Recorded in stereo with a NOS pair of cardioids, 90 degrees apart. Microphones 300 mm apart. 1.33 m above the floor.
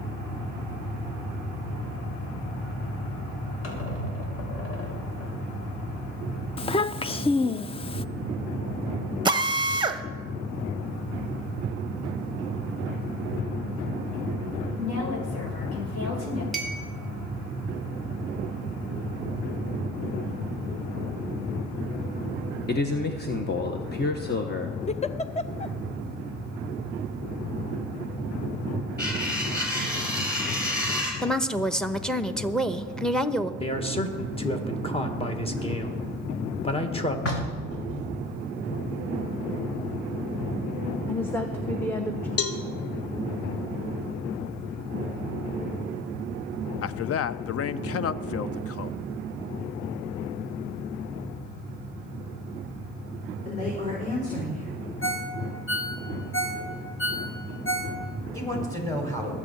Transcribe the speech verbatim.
Puppy. No observer can fail to note. It is a mixing bowl of pure silver. The monster was on the journey to Wei, and Yuan Yu. They are certain to have been caught by this gale, but I trust. And is that to be the end of the journey? After that, the rain cannot fail to come. They are answering him. He wants to know how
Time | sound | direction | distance
3.6 | a squeak | 50° left | 3 m
6.6 | a child speaking | 20° left | 0.6 m
9.2 | a drill | 15° right | 0.9 m
14.8 | a woman speaking | 60° left | 5.5 m
16.5 | a clink | straight ahead | 3 m
22.7 | a man speaking | 35° left | 1.1 m
24.9 | a giggle | 25° left | 0.6 m
29.0 | cutlery clinking | 5° right | 4.5 m
31.2 | a woman speaking | straight ahead | 0.9 m
33.6 | a man speaking | 20° left | 1.8 m
37.2 | knocking | 55° left | 4 m
41.1 | a woman speaking | 5° left | 0.9 m
42.4 | a cowbell | 55° left | 1.4 m
46.8 | a man speaking | 50° left | 0.7 m
53.5 | a woman speaking | 25° left | 4.5 m
55.0 | a ringtone | 45° left | 2 m
58.3 | a man speaking | 10° left | 4.5 m